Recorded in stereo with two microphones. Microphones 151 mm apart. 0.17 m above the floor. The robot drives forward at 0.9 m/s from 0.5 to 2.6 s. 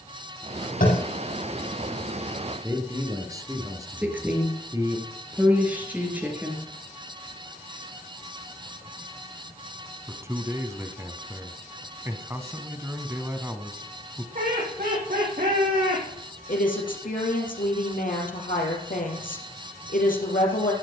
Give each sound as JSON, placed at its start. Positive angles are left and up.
{"t": 0.8, "sound": "tapping", "side_deg": 70, "distance_m": 7.0}
{"t": 2.6, "sound": "a man speaking", "side_deg": -20, "distance_m": 3.5}
{"t": 4.0, "sound": "a woman speaking", "side_deg": -10, "distance_m": 3.5}
{"t": 10.1, "sound": "a man speaking", "side_deg": -20, "distance_m": 1.1}
{"t": 14.3, "sound": "laughter", "side_deg": -70, "distance_m": 7.5}
{"t": 16.5, "sound": "a woman speaking", "side_deg": 65, "distance_m": 3.5}